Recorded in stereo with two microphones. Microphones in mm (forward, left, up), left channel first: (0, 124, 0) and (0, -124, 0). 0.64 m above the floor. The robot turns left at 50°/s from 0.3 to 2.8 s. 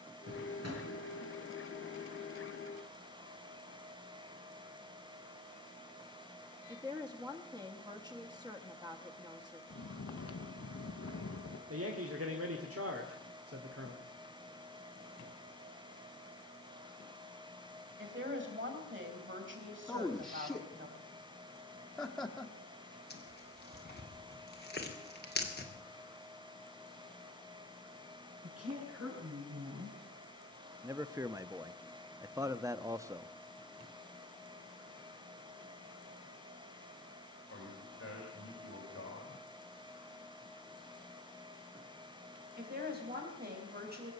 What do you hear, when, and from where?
0.3 s a drawer: 75° right (ahead or behind), 7 m
6.7 s a woman speaking: 15° right (ahead or behind), 1.3 m
9.7 s snoring: 65° left (ahead or behind), 1.0 m
11.7 s a man speaking: 65° right (ahead or behind), 1.5 m
18.0 s a woman speaking: 50° right (ahead or behind), 4 m
19.9 s a man speaking: centre (ahead or behind), 1.1 m
23.1 s tearing paper: 40° left (ahead or behind), 2 m
28.4 s a woman speaking: 70° right (ahead or behind), 5.5 m
30.8 s a man speaking: 10° right (ahead or behind), 0.6 m
37.5 s a man speaking: 60° left (ahead or behind), 3 m
42.6 s a woman speaking: 40° right (ahead or behind), 4.5 m